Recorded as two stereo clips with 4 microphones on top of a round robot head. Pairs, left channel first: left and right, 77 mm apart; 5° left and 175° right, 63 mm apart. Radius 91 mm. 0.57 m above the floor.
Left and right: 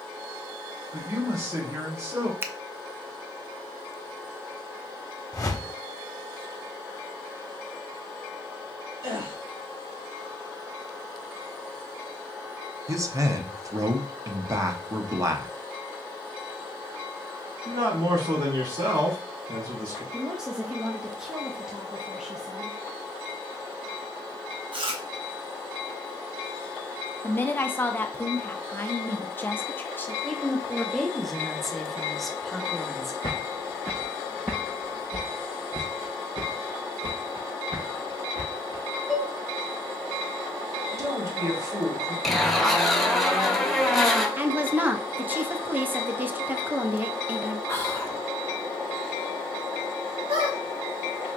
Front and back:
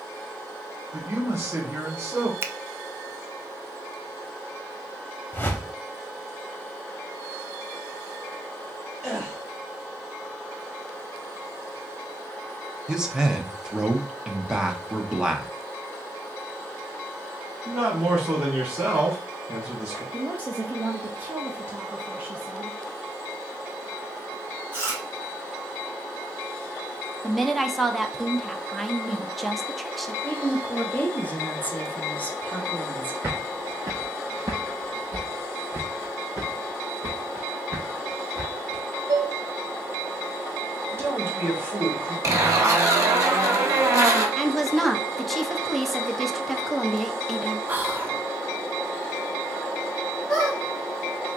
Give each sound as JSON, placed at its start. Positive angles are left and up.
{"t": 0.9, "sound": "a man speaking", "azimuth_deg": -135, "distance_m": 2.0}
{"t": 2.4, "sound": "a finger snap", "azimuth_deg": -140, "distance_m": 0.6}
{"t": 5.3, "sound": "a whoosh", "azimuth_deg": 60, "distance_m": 1.1}
{"t": 9.0, "sound": "a gasp", "azimuth_deg": -100, "distance_m": 3.0}
{"t": 12.9, "sound": "a man speaking", "azimuth_deg": -100, "distance_m": 0.9}
{"t": 17.6, "sound": "a man speaking", "azimuth_deg": -105, "distance_m": 2.5}
{"t": 20.1, "sound": "a woman speaking", "azimuth_deg": -160, "distance_m": 0.9}
{"t": 24.7, "sound": "chewing", "azimuth_deg": -110, "distance_m": 0.8}
{"t": 27.2, "sound": "a woman speaking", "azimuth_deg": 95, "distance_m": 0.6}
{"t": 30.2, "sound": "a woman speaking", "azimuth_deg": 5, "distance_m": 1.1}
{"t": 33.2, "sound": "footsteps", "azimuth_deg": 135, "distance_m": 0.9}
{"t": 39.1, "sound": "dishes clattering", "azimuth_deg": -175, "distance_m": 1.3}
{"t": 40.9, "sound": "a woman speaking", "azimuth_deg": -130, "distance_m": 2.0}
{"t": 42.2, "sound": "a zipper", "azimuth_deg": 180, "distance_m": 1.4}
{"t": 44.4, "sound": "a woman speaking", "azimuth_deg": -80, "distance_m": 0.7}
{"t": 47.7, "sound": "whispering", "azimuth_deg": 140, "distance_m": 1.5}
{"t": 50.3, "sound": "a squeak", "azimuth_deg": -80, "distance_m": 2.0}